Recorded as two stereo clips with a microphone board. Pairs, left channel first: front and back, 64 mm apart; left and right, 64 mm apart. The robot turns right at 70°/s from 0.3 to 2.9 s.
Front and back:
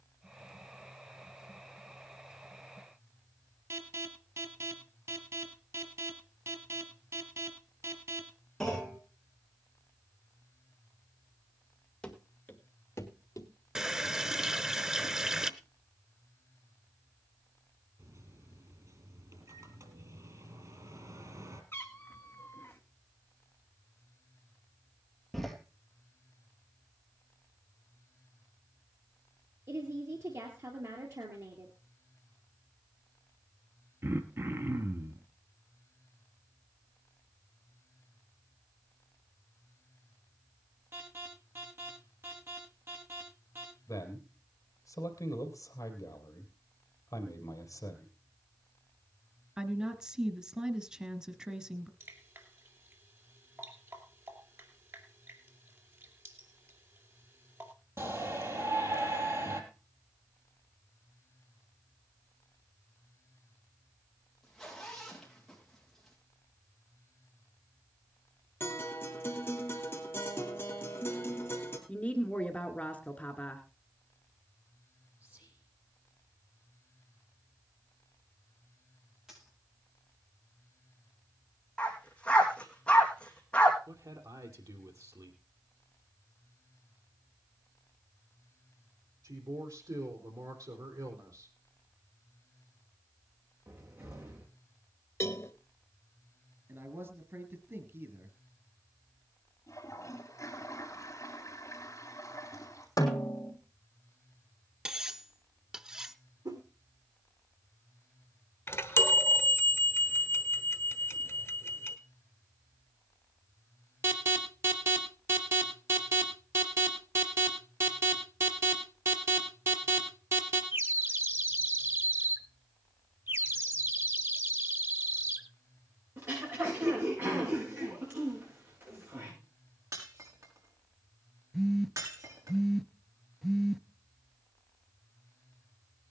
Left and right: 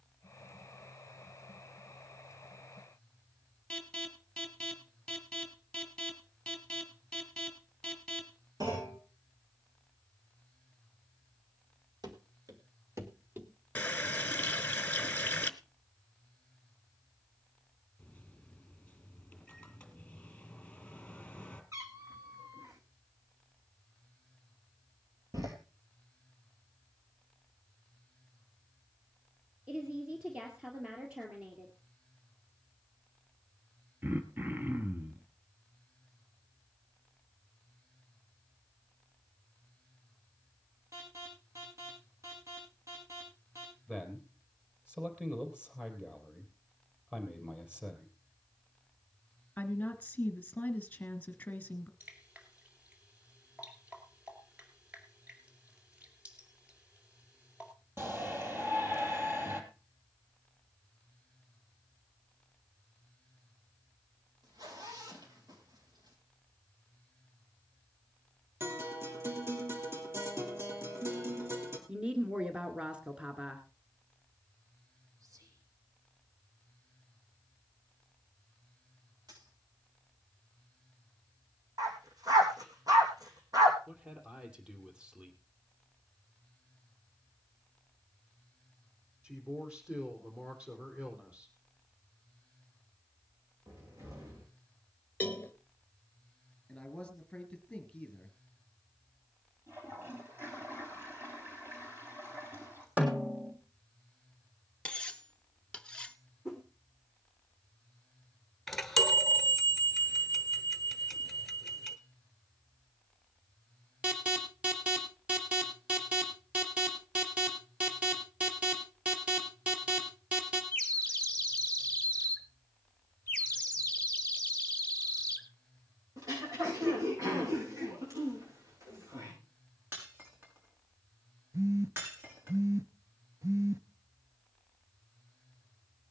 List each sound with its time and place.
3.7 s an alarm: 170° left, 3 m
8.6 s a clunk: 85° right, 8.5 m
12.0 s running footsteps: 75° right, 3 m; by 13.5 s 25° right, 2.5 m
13.8 s a running tap: 115° left, 0.8 m
18.0 s a microwave: 160° left, 2 m
21.7 s a cat meowing: 55° right, 1.5 m
25.3 s a door slam: 90° right, 2 m
29.7 s a woman speaking: 160° right, 2.0 m
34.0 s throat clearing: 140° right, 1.3 m
40.9 s an alarm: 130° right, 6.5 m
43.9 s a man speaking: 15° right, 3 m
49.6 s a woman speaking: 120° left, 1.2 m
52.0 s dripping: 155° right, 2.5 m
58.0 s a shout: 140° right, 2.5 m
64.4 s a zipper: 85° right, 5.5 m
68.6 s a guitar: 45° right, 3 m
71.9 s a woman speaking: 40° right, 1.5 m
75.2 s whispering: 115° right, 4.5 m
79.3 s a dropped coin: 95° right, 7 m
81.8 s a dog barking: 70° right, 2.5 m
83.9 s a man speaking: 165° right, 2.5 m
89.2 s a man speaking: 160° right, 4.5 m
93.7 s a cupboard door: 130° right, 4 m
95.2 s a cowbell: 35° left, 0.8 m
96.7 s a man speaking: 155° left, 1.8 m
99.7 s a toilet flushing: 35° right, 4 m
103.0 s a snare drum: 25° right, 3.5 m
104.8 s cutlery clinking: 125° left, 0.7 m
106.5 s a whoosh: 170° right, 2.5 m
108.7 s a chime: 10° left, 1.0 m
114.0 s an alarm: 155° right, 3 m
120.7 s a bird: 155° left, 1.2 m
126.2 s throat clearing: 125° right, 8.5 m
129.9 s breaking glass: 145° right, 6.5 m
131.5 s a phone buzzing: 90° right, 0.6 m